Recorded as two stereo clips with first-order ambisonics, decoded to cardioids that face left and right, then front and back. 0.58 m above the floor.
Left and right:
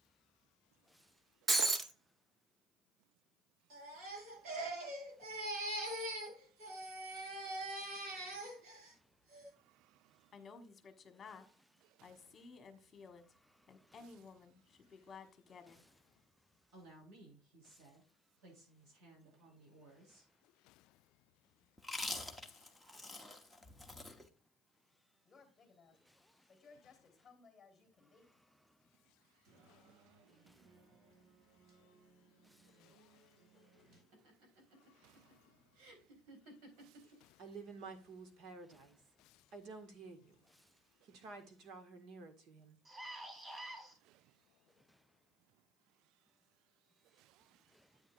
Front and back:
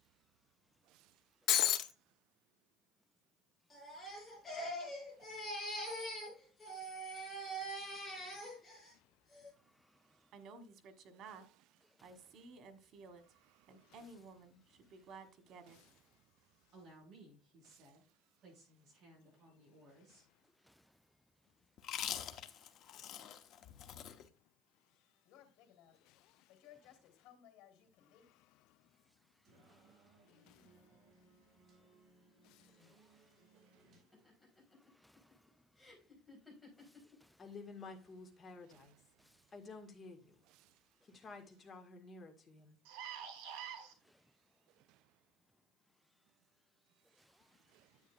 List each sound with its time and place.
1.5 s breaking glass: 20° right, 0.7 m
3.7 s a baby crying: 75° right, 7 m
10.3 s a woman speaking: 155° left, 1.4 m
16.7 s a woman speaking: 120° right, 8 m
21.8 s chewing: 5° right, 0.9 m
25.2 s a woman speaking: 15° left, 3 m
29.4 s singing: 125° right, 4 m
34.1 s laughter: 80° right, 4 m
37.4 s a woman speaking: 65° right, 1.8 m
42.9 s a scream: 165° right, 6 m